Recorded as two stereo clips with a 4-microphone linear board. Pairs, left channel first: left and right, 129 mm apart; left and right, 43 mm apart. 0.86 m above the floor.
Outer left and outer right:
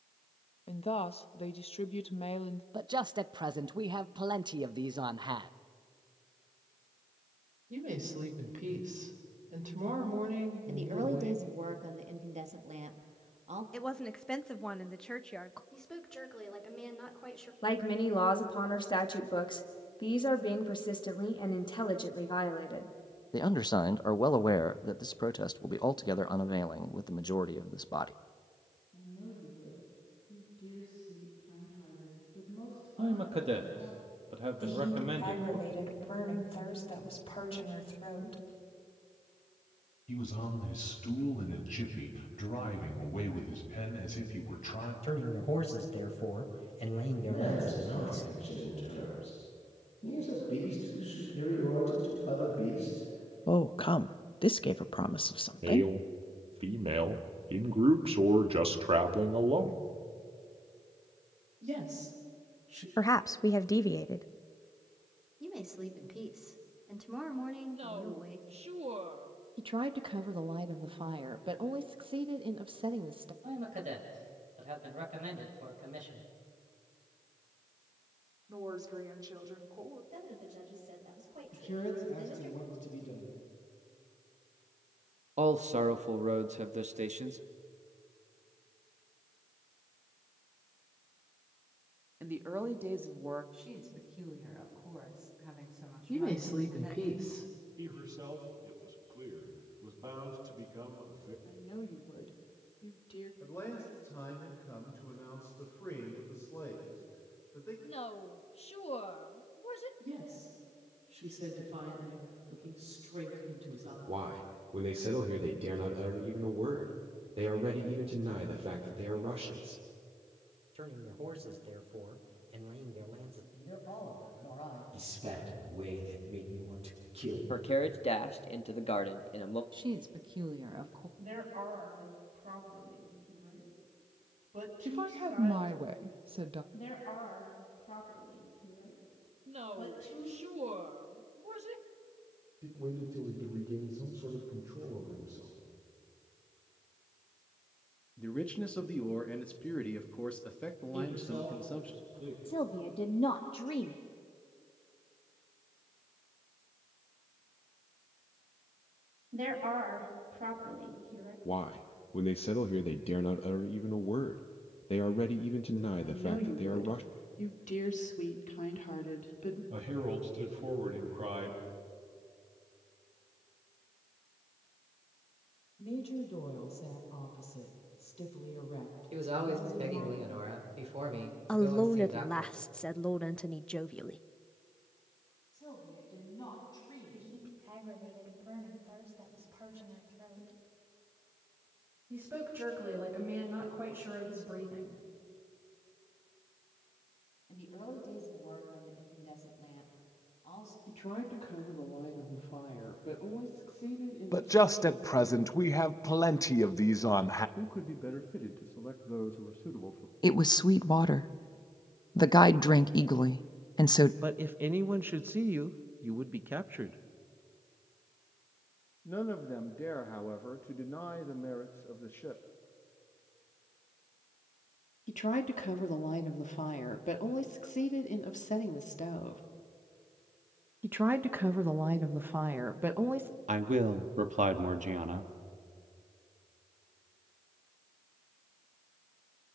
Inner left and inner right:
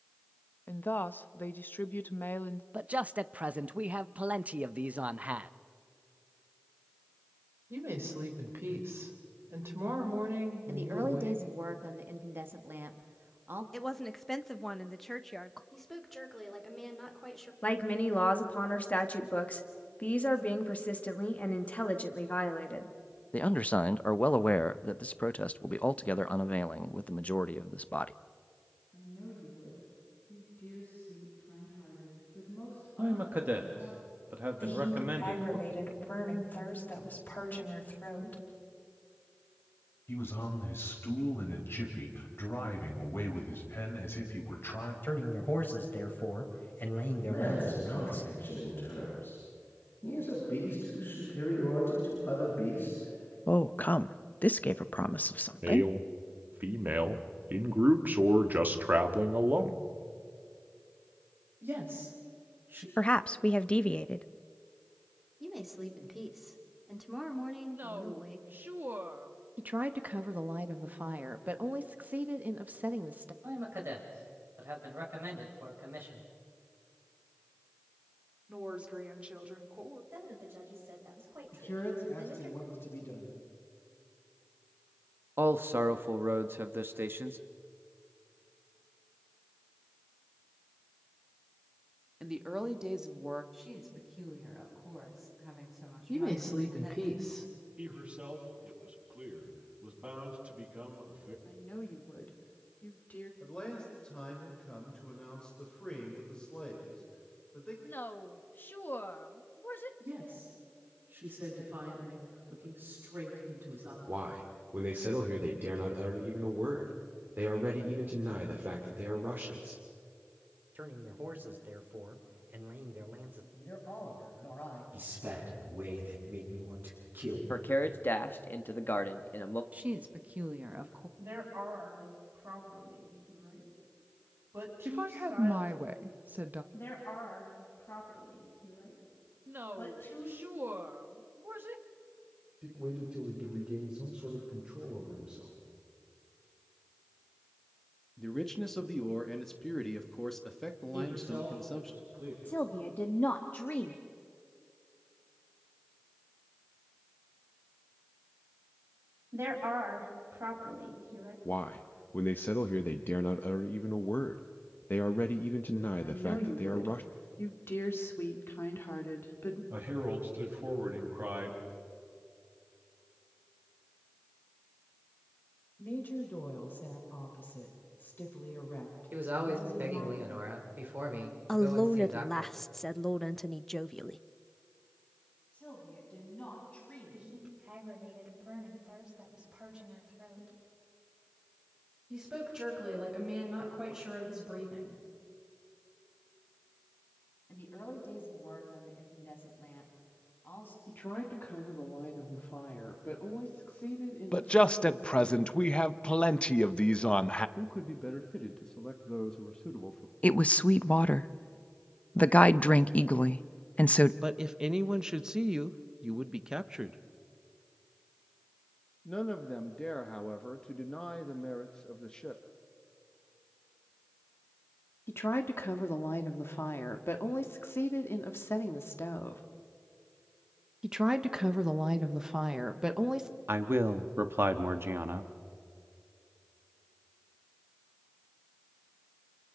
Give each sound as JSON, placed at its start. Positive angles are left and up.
{"t": 0.7, "sound": "a woman speaking", "side_deg": 50, "distance_m": 0.6}
{"t": 2.7, "sound": "a man speaking", "side_deg": -35, "distance_m": 0.5}
{"t": 7.7, "sound": "a woman speaking", "side_deg": -80, "distance_m": 3.5}
{"t": 10.7, "sound": "a woman speaking", "side_deg": -60, "distance_m": 1.5}
{"t": 13.7, "sound": "a woman speaking", "side_deg": 5, "distance_m": 0.8}
{"t": 15.7, "sound": "a woman speaking", "side_deg": 5, "distance_m": 2.0}
{"t": 17.6, "sound": "a woman speaking", "side_deg": 35, "distance_m": 1.7}
{"t": 23.3, "sound": "a man speaking", "side_deg": 35, "distance_m": 0.5}
{"t": 28.9, "sound": "a woman speaking", "side_deg": 45, "distance_m": 8.5}
{"t": 33.0, "sound": "a man speaking", "side_deg": -50, "distance_m": 1.4}
{"t": 34.6, "sound": "a woman speaking", "side_deg": 50, "distance_m": 5.0}
{"t": 40.1, "sound": "a man speaking", "side_deg": 75, "distance_m": 4.5}
{"t": 45.0, "sound": "a man speaking", "side_deg": 55, "distance_m": 4.0}
{"t": 47.3, "sound": "a man speaking", "side_deg": 65, "distance_m": 9.5}
{"t": 53.5, "sound": "a woman speaking", "side_deg": 40, "distance_m": 0.6}
{"t": 55.6, "sound": "a man speaking", "side_deg": -50, "distance_m": 1.4}
{"t": 61.6, "sound": "a woman speaking", "side_deg": -65, "distance_m": 5.5}
{"t": 63.0, "sound": "a woman speaking", "side_deg": 25, "distance_m": 0.5}
{"t": 65.4, "sound": "a woman speaking", "side_deg": -5, "distance_m": 2.5}
{"t": 67.7, "sound": "a woman speaking", "side_deg": -55, "distance_m": 1.6}
{"t": 69.6, "sound": "a woman speaking", "side_deg": -40, "distance_m": 1.3}
{"t": 73.4, "sound": "a man speaking", "side_deg": -75, "distance_m": 5.0}
{"t": 78.5, "sound": "a woman speaking", "side_deg": -30, "distance_m": 2.5}
{"t": 80.1, "sound": "a woman speaking", "side_deg": -75, "distance_m": 5.5}
{"t": 81.5, "sound": "a man speaking", "side_deg": 70, "distance_m": 6.0}
{"t": 85.4, "sound": "a man speaking", "side_deg": -65, "distance_m": 1.0}
{"t": 92.2, "sound": "a woman speaking", "side_deg": -15, "distance_m": 1.3}
{"t": 93.5, "sound": "a woman speaking", "side_deg": -5, "distance_m": 6.0}
{"t": 96.1, "sound": "a woman speaking", "side_deg": 5, "distance_m": 2.0}
{"t": 97.8, "sound": "a man speaking", "side_deg": -30, "distance_m": 6.0}
{"t": 101.5, "sound": "a woman speaking", "side_deg": 45, "distance_m": 3.0}
{"t": 103.4, "sound": "a man speaking", "side_deg": 20, "distance_m": 3.5}
{"t": 107.8, "sound": "a woman speaking", "side_deg": 50, "distance_m": 1.6}
{"t": 110.0, "sound": "a woman speaking", "side_deg": -60, "distance_m": 10.0}
{"t": 114.1, "sound": "a man speaking", "side_deg": -50, "distance_m": 2.5}
{"t": 120.8, "sound": "a man speaking", "side_deg": -50, "distance_m": 2.5}
{"t": 123.5, "sound": "a man speaking", "side_deg": 55, "distance_m": 6.0}
{"t": 124.9, "sound": "a man speaking", "side_deg": -55, "distance_m": 9.0}
{"t": 127.5, "sound": "a man speaking", "side_deg": 50, "distance_m": 1.3}
{"t": 129.7, "sound": "a woman speaking", "side_deg": -40, "distance_m": 1.4}
{"t": 131.2, "sound": "a woman speaking", "side_deg": -85, "distance_m": 8.5}
{"t": 134.8, "sound": "a woman speaking", "side_deg": -45, "distance_m": 0.8}
{"t": 136.7, "sound": "a woman speaking", "side_deg": 75, "distance_m": 6.5}
{"t": 139.5, "sound": "a woman speaking", "side_deg": -60, "distance_m": 1.7}
{"t": 142.6, "sound": "a man speaking", "side_deg": -30, "distance_m": 3.5}
{"t": 148.2, "sound": "a man speaking", "side_deg": 10, "distance_m": 1.2}
{"t": 150.9, "sound": "a man speaking", "side_deg": -65, "distance_m": 9.5}
{"t": 152.4, "sound": "a woman speaking", "side_deg": 45, "distance_m": 1.1}
{"t": 159.3, "sound": "a woman speaking", "side_deg": -85, "distance_m": 5.0}
{"t": 161.4, "sound": "a man speaking", "side_deg": 50, "distance_m": 0.7}
{"t": 166.0, "sound": "a woman speaking", "side_deg": 70, "distance_m": 2.5}
{"t": 169.7, "sound": "a man speaking", "side_deg": -60, "distance_m": 5.5}
{"t": 175.8, "sound": "a woman speaking", "side_deg": 50, "distance_m": 4.5}
{"t": 179.1, "sound": "a man speaking", "side_deg": -55, "distance_m": 3.5}
{"t": 181.5, "sound": "a woman speaking", "side_deg": 5, "distance_m": 0.5}
{"t": 185.5, "sound": "a woman speaking", "side_deg": 30, "distance_m": 8.0}
{"t": 187.1, "sound": "a woman speaking", "side_deg": -25, "distance_m": 6.0}
{"t": 192.1, "sound": "a woman speaking", "side_deg": -15, "distance_m": 4.5}
{"t": 197.5, "sound": "a woman speaking", "side_deg": 60, "distance_m": 5.5}
{"t": 200.9, "sound": "a woman speaking", "side_deg": 55, "distance_m": 2.0}
{"t": 204.3, "sound": "a man speaking", "side_deg": 25, "distance_m": 0.7}
{"t": 207.6, "sound": "a man speaking", "side_deg": 15, "distance_m": 1.1}
{"t": 210.2, "sound": "a woman speaking", "side_deg": 35, "distance_m": 0.5}
{"t": 214.2, "sound": "a woman speaking", "side_deg": -15, "distance_m": 0.8}
{"t": 219.1, "sound": "a man speaking", "side_deg": 15, "distance_m": 1.0}
{"t": 225.1, "sound": "a woman speaking", "side_deg": 70, "distance_m": 1.4}
{"t": 230.8, "sound": "a woman speaking", "side_deg": -15, "distance_m": 0.9}
{"t": 233.5, "sound": "a man speaking", "side_deg": -70, "distance_m": 1.2}